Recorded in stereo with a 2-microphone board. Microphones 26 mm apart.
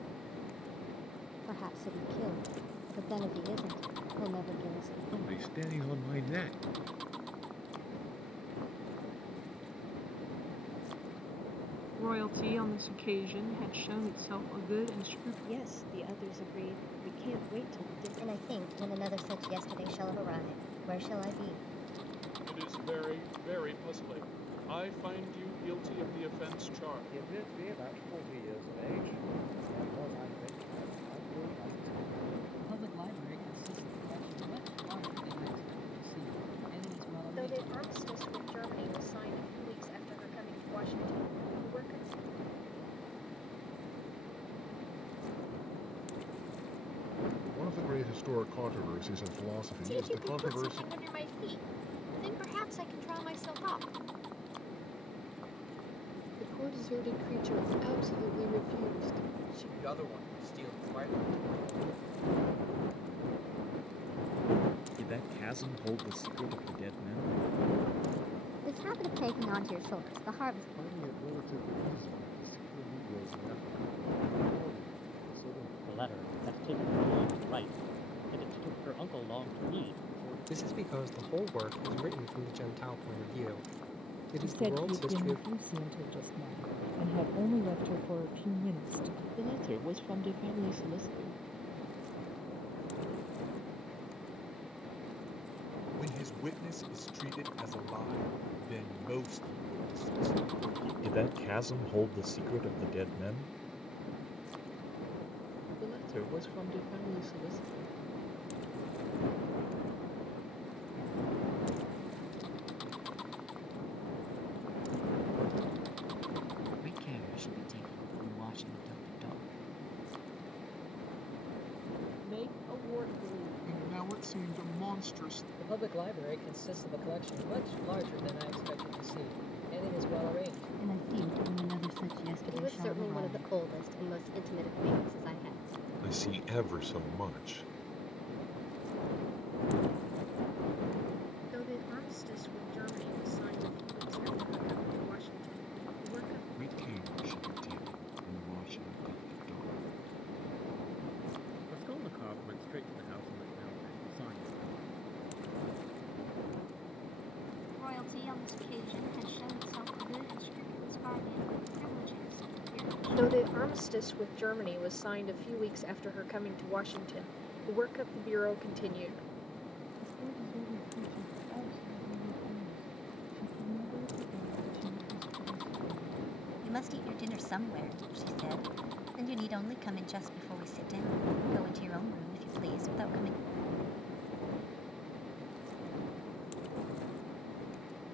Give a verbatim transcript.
Perhaps he'll be killed. But then if he isn't, he'll never give us the thing. He's standing on my neck. Royalty on this occasion had shown itself a good and scrupulous. Yes, the others agreed. We can't wait till the dinner. And I think when another such yesterday shall have arrived, where shall I be? It is very, very puzzling. I find you guilty of the offense charged. He appeared to be about forty years of age. That was, I think, a good height. The public library consists of collections much larger than nineteen fifty-six, and it is well arranged. Though the armistice with Germany was signed a few weeks after her coming to Washington, the workers... One of the great historic controversies in philosophy See is the controversy... See if you can put something under my feet. Then perhaps I can draw myself up. The poor deserted creature absolutely refused. She the other one stealing quietly. Did that chasm hold the secret of the dead men? This habit of taking onto your shoulders the harvest. Finding it relatively easy to secure Negroes in Africa. The letter has taken her long to write, and it took her uncle long to read. This is because the whole work is written from the Gentile point of view. It is the world's history of Lucy until just now, and had only left her for a few minutes. The letter was from the family solicitor. When his witness is treated as alive, then most witnesses. Did that chasm hold the secret of the dead men? The letter was from the family solicitor. Seemed a monstrous. The public library consists of a collection much larger than I expected to see, and it is well arranged. And I think when another such yesterday He was certainly one of the oldest and most intimate acquaintances I had. I see ever so much. Though the armistice with Germany was signed a few weeks after her coming to Washington, the work of great care should be taken in the washing of the dog. Raskolnikov went straight to the house and let down. Royalty on this occasion had shown itself a good and scrupulous guardian of the privileges of the peerage. Though the armistice with Germany was signed a few weeks after her coming to Washington, the work of the Bureau continued. You must eat your dinner somewhere, she said, and you need only come in just before we sit down. Go into your own room, if you please, without coming...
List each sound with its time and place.
1.5 s a woman speaking: 10° left (ahead or behind)
5.1 s a man speaking: 35° left (ahead or behind)
12.0 s a woman speaking: 75° right (ahead or behind)
15.4 s a woman speaking: 10° right (ahead or behind)
18.2 s a woman speaking: 25° right (ahead or behind)
22.5 s a woman speaking: 30° right (ahead or behind)
27.1 s a man speaking: 80° right
32.6 s a man speaking: 70° right (ahead or behind)
37.4 s a woman speaking: 45° left (ahead or behind)
47.5 s a man speaking: 40° right (ahead or behind)
49.8 s a woman speaking: 20° left (ahead or behind)
56.4 s a woman speaking: 20° left (ahead or behind)
59.8 s a man speaking: centre (ahead or behind)
65.0 s a man speaking: 25° left (ahead or behind)
68.7 s a woman speaking: 50° right (ahead or behind)
70.8 s a man speaking: 80° left
75.9 s a man speaking: 60° left (ahead or behind)
80.5 s a man speaking: 5° right (ahead or behind)
84.4 s a woman speaking: 60° right (ahead or behind)
89.4 s a woman speaking: 50° right (ahead or behind)
96.0 s a man speaking: 5° right (ahead or behind)
101.0 s a man speaking: 10° left (ahead or behind)
105.8 s a woman speaking: 20° left (ahead or behind)
116.8 s a man speaking: 30° left (ahead or behind)
122.2 s a woman speaking: 45° right (ahead or behind)
123.7 s a woman speaking: 30° left (ahead or behind)
125.6 s a man speaking: 45° left (ahead or behind)
130.8 s a woman speaking: 10° left (ahead or behind)
132.5 s a woman speaking: 40° left (ahead or behind)
136.0 s a man speaking: 5° left (ahead or behind)
141.5 s a woman speaking: centre (ahead or behind)
146.6 s a man speaking: 30° left (ahead or behind)
151.7 s a man speaking: 65° right (ahead or behind)
157.8 s a woman speaking: 65° left (ahead or behind)
163.2 s a woman speaking: 25° left (ahead or behind)
170.0 s a woman speaking: 60° right (ahead or behind)
176.6 s a woman speaking: 20° right (ahead or behind)